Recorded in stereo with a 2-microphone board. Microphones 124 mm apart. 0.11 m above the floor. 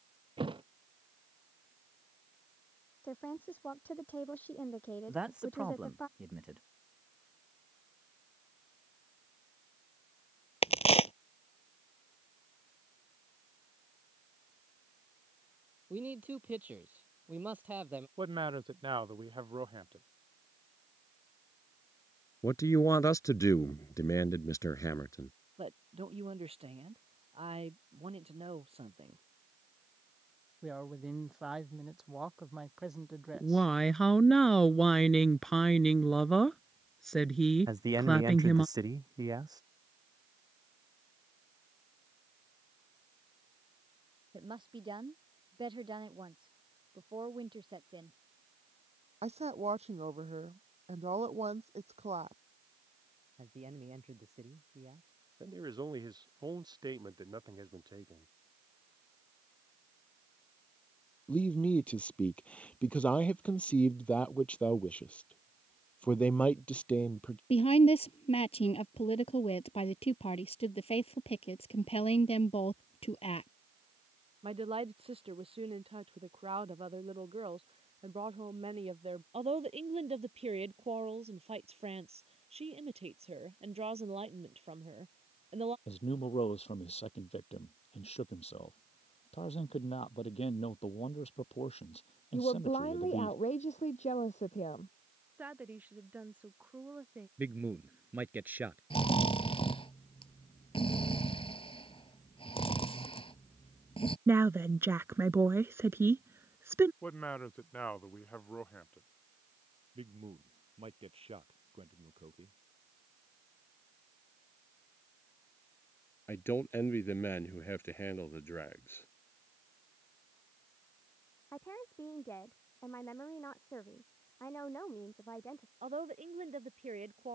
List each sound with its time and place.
0.4 s a thud: 45° right (ahead or behind)
3.0 s a woman speaking: 15° left (ahead or behind)
5.1 s a man speaking: 10° right (ahead or behind)
10.6 s a crack: 55° left (ahead or behind)
15.9 s a man speaking: 15° right (ahead or behind)
18.2 s a man speaking: 40° right (ahead or behind)
22.4 s a man speaking: 25° left (ahead or behind)
25.6 s a man speaking: 50° right (ahead or behind)
30.6 s a woman speaking: 5° right (ahead or behind)
33.3 s a woman speaking: 5° left (ahead or behind)
37.7 s a man speaking: 30° right (ahead or behind)
44.3 s a woman speaking: 40° right (ahead or behind)
49.2 s a woman speaking: 60° right (ahead or behind)
53.4 s a man speaking: 65° right (ahead or behind)
55.4 s a man speaking: 35° right (ahead or behind)
61.3 s a man speaking: 10° left (ahead or behind)
67.5 s a woman speaking: 55° left (ahead or behind)
74.4 s a woman speaking: 50° right (ahead or behind)
79.3 s a woman speaking: 55° right (ahead or behind)
85.9 s a man speaking: 55° left (ahead or behind)
92.3 s a woman speaking: 70° left (ahead or behind)
95.4 s a woman speaking: 15° right (ahead or behind)
97.4 s a man speaking: 15° right (ahead or behind)
98.9 s snoring: 50° left (ahead or behind)
104.3 s a woman speaking: 20° right (ahead or behind)
107.0 s a man speaking: 10° left (ahead or behind)
110.0 s a man speaking: 50° right (ahead or behind)
116.3 s a man speaking: 20° left (ahead or behind)
121.5 s a woman speaking: 20° left (ahead or behind)
125.8 s a woman speaking: 75° right (ahead or behind)